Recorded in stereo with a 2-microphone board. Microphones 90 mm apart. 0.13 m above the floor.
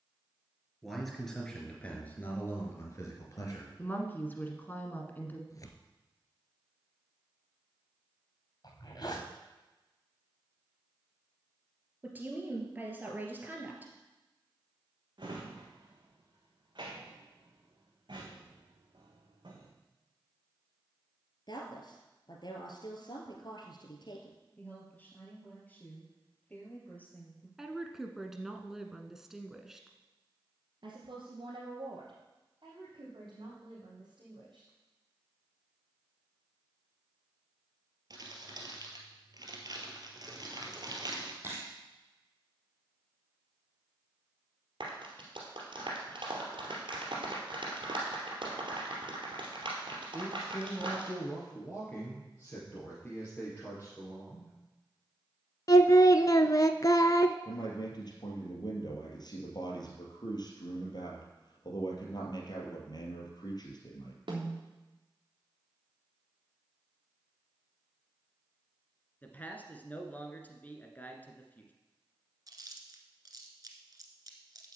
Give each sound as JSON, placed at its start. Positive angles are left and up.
{"t": 0.8, "sound": "a man speaking", "side_deg": 0, "distance_m": 2.5}
{"t": 3.8, "sound": "a woman speaking", "side_deg": 20, "distance_m": 1.5}
{"t": 5.5, "sound": "tearing paper", "side_deg": 40, "distance_m": 1.1}
{"t": 8.6, "sound": "a zipper", "side_deg": 50, "distance_m": 3.0}
{"t": 12.0, "sound": "a woman speaking", "side_deg": -20, "distance_m": 2.5}
{"t": 15.2, "sound": "a drawer", "side_deg": -60, "distance_m": 3.0}
{"t": 21.5, "sound": "a woman speaking", "side_deg": 55, "distance_m": 2.5}
{"t": 24.6, "sound": "a woman speaking", "side_deg": 20, "distance_m": 3.5}
{"t": 27.6, "sound": "a woman speaking", "side_deg": -5, "distance_m": 1.1}
{"t": 30.8, "sound": "a woman speaking", "side_deg": -60, "distance_m": 2.0}
{"t": 32.6, "sound": "a woman speaking", "side_deg": -60, "distance_m": 4.0}
{"t": 38.1, "sound": "crumpling", "side_deg": -50, "distance_m": 1.8}
{"t": 41.4, "sound": "a camera shutter", "side_deg": -25, "distance_m": 2.5}
{"t": 44.8, "sound": "a clap", "side_deg": -65, "distance_m": 2.5}
{"t": 50.1, "sound": "a man speaking", "side_deg": 15, "distance_m": 3.0}
{"t": 55.7, "sound": "singing", "side_deg": 45, "distance_m": 0.5}
{"t": 57.5, "sound": "a man speaking", "side_deg": 50, "distance_m": 2.5}
{"t": 64.3, "sound": "a snare drum", "side_deg": -65, "distance_m": 3.0}
{"t": 69.2, "sound": "a man speaking", "side_deg": 20, "distance_m": 1.5}
{"t": 72.5, "sound": "chewing", "side_deg": -45, "distance_m": 1.4}